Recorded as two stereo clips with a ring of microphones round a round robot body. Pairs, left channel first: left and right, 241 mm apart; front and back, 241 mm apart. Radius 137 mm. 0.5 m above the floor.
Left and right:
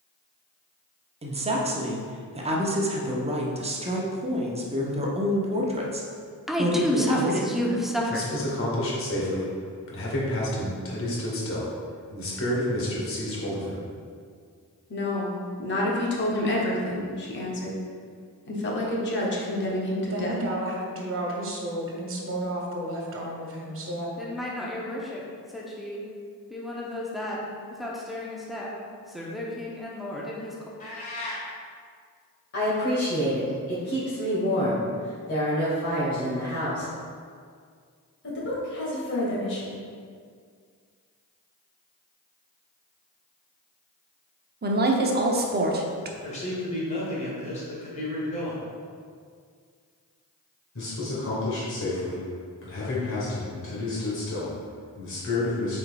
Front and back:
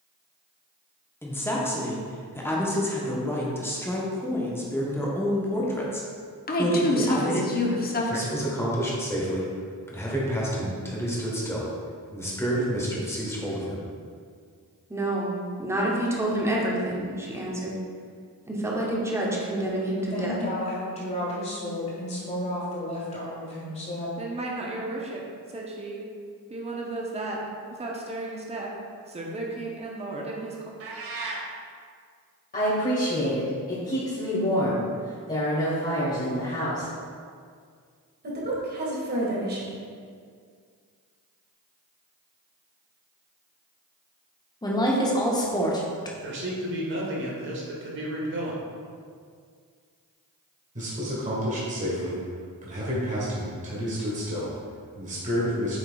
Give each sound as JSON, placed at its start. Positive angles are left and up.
{"t": 1.2, "sound": "a woman speaking", "azimuth_deg": -70, "distance_m": 1.0}
{"t": 6.5, "sound": "a woman speaking", "azimuth_deg": 0, "distance_m": 1.0}
{"t": 8.1, "sound": "a man speaking", "azimuth_deg": 80, "distance_m": 2.0}
{"t": 14.9, "sound": "a woman speaking", "azimuth_deg": 105, "distance_m": 1.4}
{"t": 20.1, "sound": "a woman speaking", "azimuth_deg": -65, "distance_m": 1.4}
{"t": 24.2, "sound": "a woman speaking", "azimuth_deg": 180, "distance_m": 0.9}
{"t": 30.8, "sound": "a cat meowing", "azimuth_deg": 150, "distance_m": 1.3}
{"t": 32.5, "sound": "a woman speaking", "azimuth_deg": 55, "distance_m": 2.5}
{"t": 38.2, "sound": "a woman speaking", "azimuth_deg": 135, "distance_m": 2.0}
{"t": 44.6, "sound": "a woman speaking", "azimuth_deg": -70, "distance_m": 0.9}
{"t": 46.2, "sound": "a man speaking", "azimuth_deg": 150, "distance_m": 2.0}
{"t": 50.8, "sound": "a man speaking", "azimuth_deg": 125, "distance_m": 1.9}